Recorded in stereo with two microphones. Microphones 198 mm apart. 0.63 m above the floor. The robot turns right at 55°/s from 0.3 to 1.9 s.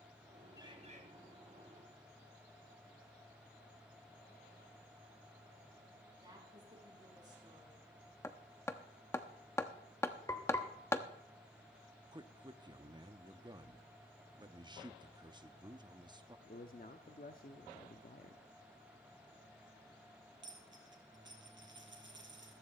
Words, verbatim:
Quick, quick, young man, your gun. Let me shoot the cursed brute on the spot. It was not the blessing that I desired.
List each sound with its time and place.
0.6 s a bird: 15° right (ahead or behind), 2.5 m; by 1.0 s 45° right (ahead or behind), 2.5 m
6.2 s a woman speaking: 20° right (ahead or behind), 6 m
8.2 s hammering: 15° left (ahead or behind), 0.9 m
10.3 s frying: 15° left (ahead or behind), 1.7 m
12.1 s a man speaking: 25° right (ahead or behind), 0.7 m
16.5 s a man speaking: 50° left (ahead or behind), 0.8 m
20.4 s a dropped coin: 75° right (ahead or behind), 3 m